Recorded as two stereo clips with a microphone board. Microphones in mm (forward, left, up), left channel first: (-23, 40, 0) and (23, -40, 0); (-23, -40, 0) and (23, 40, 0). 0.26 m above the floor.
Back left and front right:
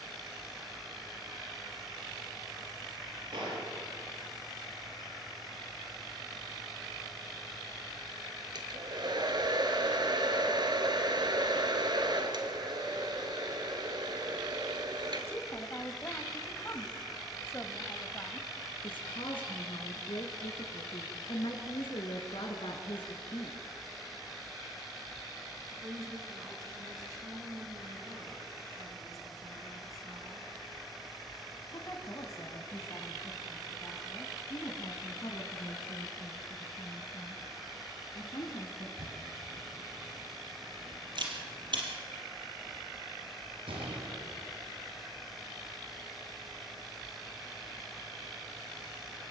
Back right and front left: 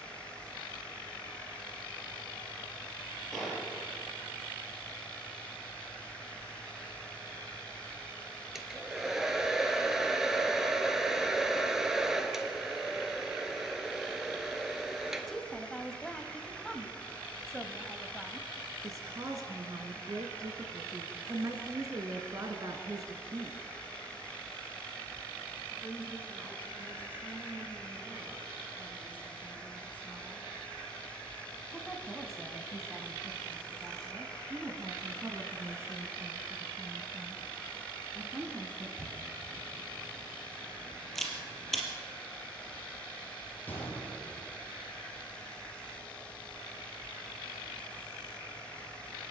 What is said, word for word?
And our plan is to come. So we have a plan. This caused Mohan great difficulty and might easily have brought about his defeat. Please be polite and just tell me when you know, Emily said something with a smile. As I told Zed that he shot his sister, Professor, he has had some trouble getting things straight for the Chinese front. I sometimes get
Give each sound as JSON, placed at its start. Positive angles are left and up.
{"t": 3.3, "sound": "a gunshot", "azimuth_deg": -30, "distance_m": 5.5}
{"t": 8.6, "sound": "a hair dryer", "azimuth_deg": -25, "distance_m": 1.5}
{"t": 15.3, "sound": "a woman speaking", "azimuth_deg": 160, "distance_m": 1.4}
{"t": 18.8, "sound": "a woman speaking", "azimuth_deg": 110, "distance_m": 3.0}
{"t": 25.7, "sound": "a woman speaking", "azimuth_deg": -10, "distance_m": 3.5}
{"t": 31.7, "sound": "a woman speaking", "azimuth_deg": 150, "distance_m": 1.7}
{"t": 34.5, "sound": "a woman speaking", "azimuth_deg": 120, "distance_m": 2.0}
{"t": 39.0, "sound": "a camera shutter", "azimuth_deg": -30, "distance_m": 4.5}
{"t": 43.7, "sound": "a gunshot", "azimuth_deg": -50, "distance_m": 6.5}